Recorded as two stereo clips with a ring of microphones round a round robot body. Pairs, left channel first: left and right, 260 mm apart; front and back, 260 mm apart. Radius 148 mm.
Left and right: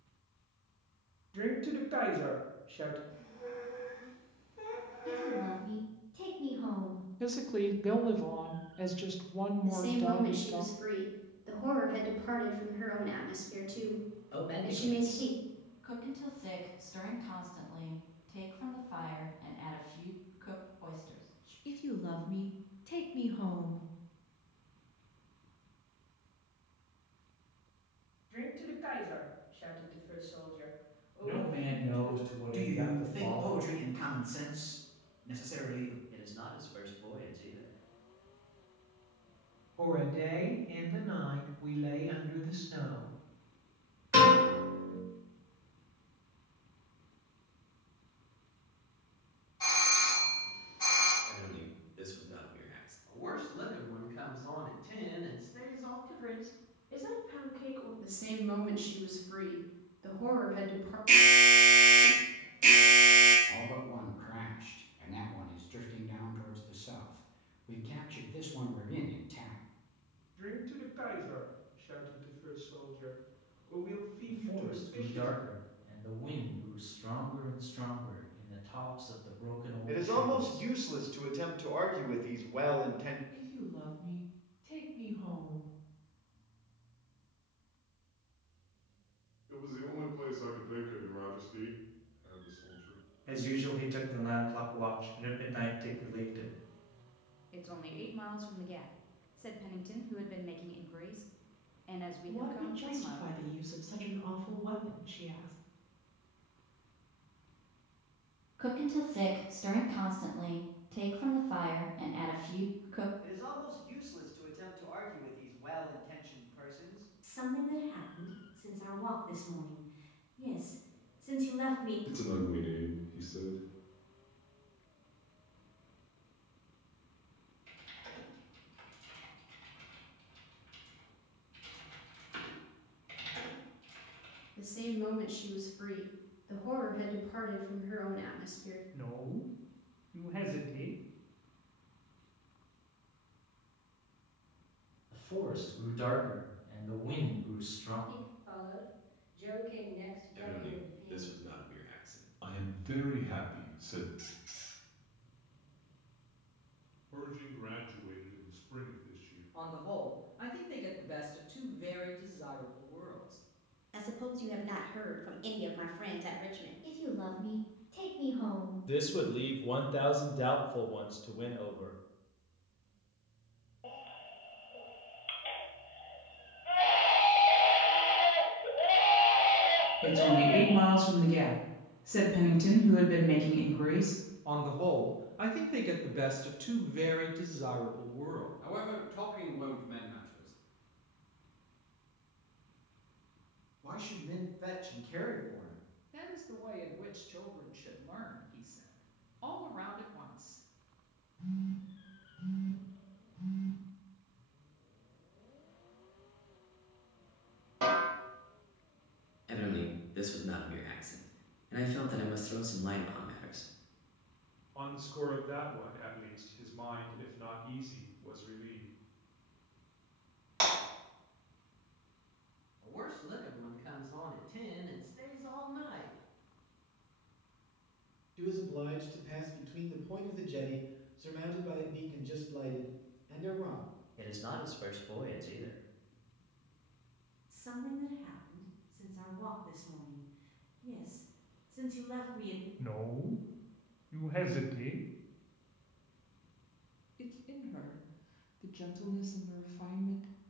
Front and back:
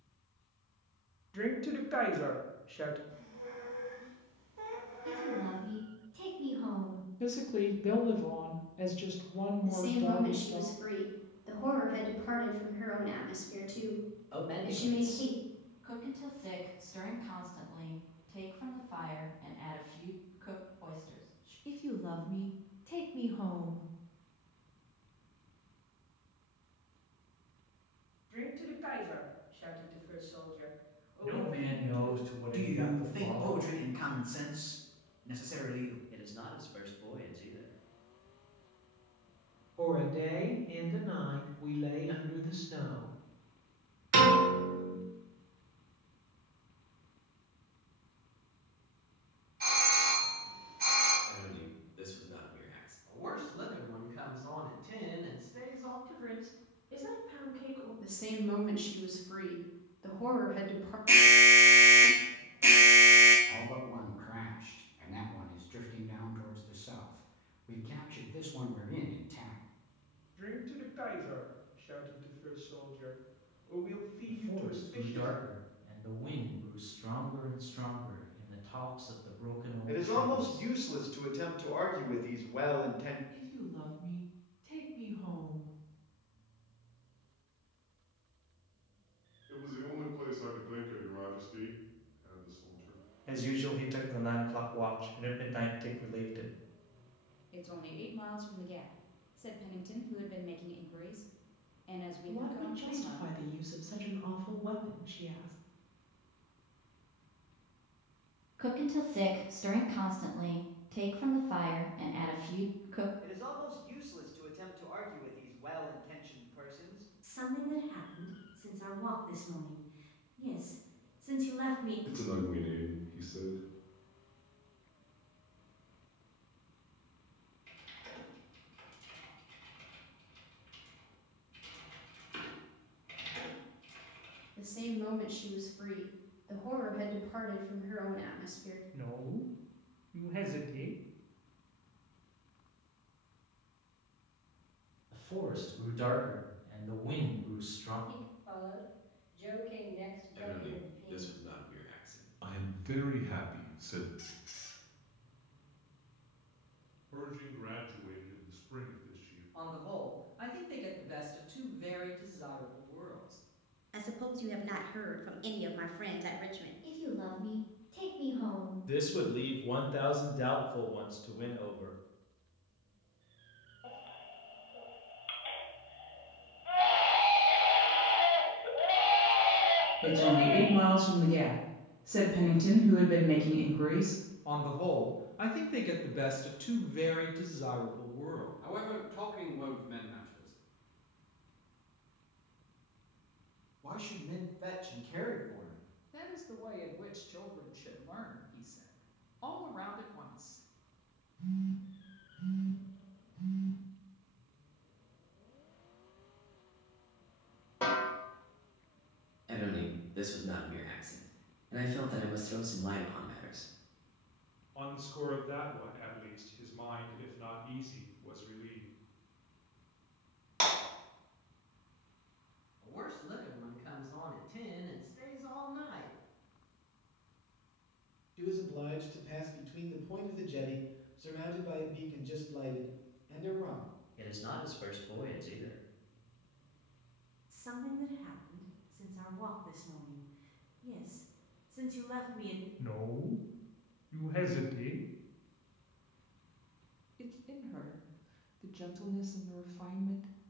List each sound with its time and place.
1.3 s a woman speaking: 90° right, 0.8 m
3.1 s a squeak: 155° left, 1.2 m
5.0 s a woman speaking: 160° right, 1.6 m
7.2 s a woman speaking: straight ahead, 0.6 m
9.6 s a woman speaking: 60° right, 1.4 m
14.3 s a man speaking: 95° left, 1.1 m
15.8 s a woman speaking: 100° left, 1.5 m
21.6 s a woman speaking: 75° left, 0.5 m
28.3 s a woman speaking: 175° right, 1.9 m
31.2 s a man speaking: 160° right, 1.8 m
32.5 s a man speaking: 140° right, 1.3 m
36.1 s a man speaking: 85° right, 1.2 m
39.8 s a woman speaking: 115° right, 1.8 m
44.1 s a piano: 170° right, 0.8 m
49.6 s a doorbell: 155° left, 1.8 m
51.3 s a man speaking: 55° right, 1.4 m
53.1 s a woman speaking: 145° left, 1.3 m
56.0 s a woman speaking: 150° left, 1.1 m
58.0 s a woman speaking: 85° right, 1.1 m
61.1 s an alarm: 105° right, 0.6 m
63.5 s a man speaking: 70° left, 1.0 m
70.4 s a woman speaking: 95° right, 1.7 m
74.3 s a man speaking: 155° right, 0.8 m
79.9 s a man speaking: 40° right, 1.0 m
83.3 s a woman speaking: 160° left, 1.5 m
89.5 s a man speaking: 125° right, 1.8 m
93.3 s a man speaking: 90° right, 1.3 m
97.5 s a woman speaking: 15° left, 0.6 m
102.3 s a woman speaking: 145° right, 1.2 m
108.6 s a woman speaking: 140° right, 0.5 m
113.2 s a man speaking: 115° right, 1.8 m
117.2 s a woman speaking: 140° left, 1.3 m
122.0 s a man speaking: 75° left, 0.9 m
127.7 s typing on a keyboard: 120° right, 1.7 m
134.6 s a woman speaking: 100° left, 1.5 m
138.9 s a woman speaking: 165° right, 0.6 m
145.1 s a man speaking: 145° left, 1.6 m
148.1 s a woman speaking: 65° right, 1.6 m
150.3 s a man speaking: 55° right, 1.0 m
152.4 s a man speaking: 150° right, 0.8 m
154.2 s a squeak: 30° right, 0.8 m
157.1 s a man speaking: 145° right, 1.0 m
159.5 s a man speaking: 165° right, 1.5 m
163.9 s a woman speaking: 150° right, 0.6 m
166.8 s a woman speaking: 35° left, 1.1 m
168.9 s a man speaking: 35° left, 0.6 m
173.8 s a baby crying: 25° left, 0.6 m
180.0 s a woman speaking: 115° left, 0.8 m
184.4 s a man speaking: 45° right, 0.6 m
188.6 s a man speaking: 70° left, 1.1 m
193.8 s a man speaking: 115° right, 1.3 m
196.1 s a woman speaking: 65° right, 0.7 m
201.4 s a phone buzzing: 170° right, 1.2 m
207.8 s a snare drum: 80° right, 1.4 m
209.5 s a man speaking: 110° left, 0.8 m
214.8 s a man speaking: 40° right, 1.2 m
220.6 s breaking glass: 120° right, 1.7 m
222.8 s a woman speaking: 40° right, 1.7 m
228.4 s a man speaking: 50° right, 1.2 m
234.2 s a man speaking: 20° right, 1.0 m
237.5 s a woman speaking: 130° right, 1.0 m
242.8 s a woman speaking: 5° left, 0.7 m
247.2 s a woman speaking: 95° left, 0.6 m